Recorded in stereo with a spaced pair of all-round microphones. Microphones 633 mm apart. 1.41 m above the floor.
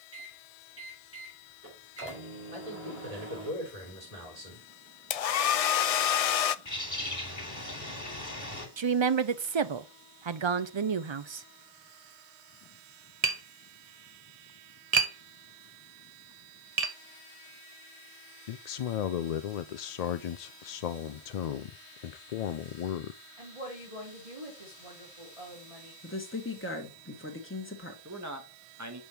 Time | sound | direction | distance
0.1 | a microwave | 20° right (ahead or behind) | 3 m
2.5 | a man speaking | 75° right (ahead or behind) | 4 m
5.1 | a hair dryer | 65° left (ahead or behind) | 0.5 m
6.7 | a bird | 30° left (ahead or behind) | 2 m
8.8 | a woman speaking | 50° right (ahead or behind) | 0.6 m
13.2 | tapping | 70° right (ahead or behind) | 1.1 m
18.5 | a man speaking | 80° left | 0.6 m
23.4 | a woman speaking | 65° right (ahead or behind) | 3.5 m
26.0 | a woman speaking | 20° left (ahead or behind) | 1.3 m
28.1 | a man speaking | 25° right (ahead or behind) | 1.4 m